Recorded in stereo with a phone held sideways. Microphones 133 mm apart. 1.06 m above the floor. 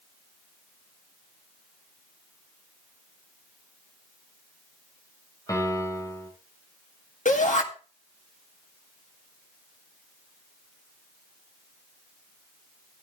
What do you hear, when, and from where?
5.5 s a piano: 25° left (ahead or behind), 3.5 m
7.2 s a shout: 70° left (ahead or behind), 1.9 m